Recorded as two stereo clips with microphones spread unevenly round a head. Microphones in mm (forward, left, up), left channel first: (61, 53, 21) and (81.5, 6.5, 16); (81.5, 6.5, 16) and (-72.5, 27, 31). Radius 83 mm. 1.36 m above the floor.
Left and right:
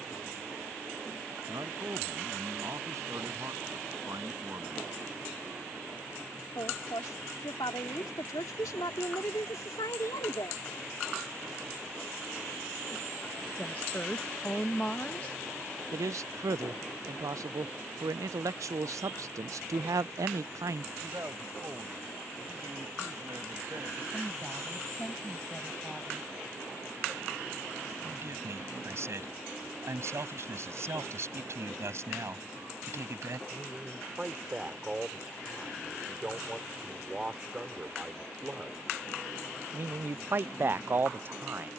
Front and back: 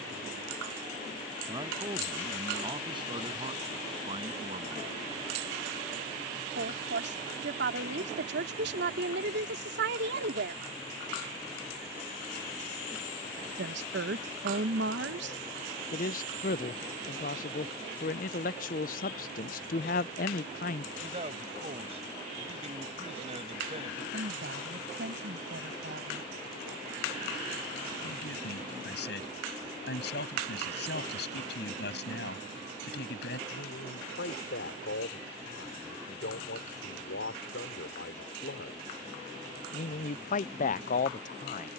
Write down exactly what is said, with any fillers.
God told him in the office of the Hotline Order. Oh, of course, if Father leaves the church, we should not be admitted into society anywhere. Does Earth own Mars? It is further impossible for an intellectual substance to have any kind of evolved Invalid sentence, little Father. Forgive me, I said. I am selfishness itself to speak to you thus now, to take advantage. You fight back all the time. You don't want to be washed under by the flood. Meaning you fight back all the time.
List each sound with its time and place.
1.5 s a man speaking: 120° right; by 5.0 s 130° right
6.5 s a woman speaking: 155° left
13.6 s a woman speaking: 165° right
15.9 s a man speaking: 50° right
20.9 s a man speaking: 130° right
24.1 s a woman speaking: 160° right
28.0 s a man speaking: 35° right
33.5 s a man speaking: 5° left
39.7 s a man speaking: 35° right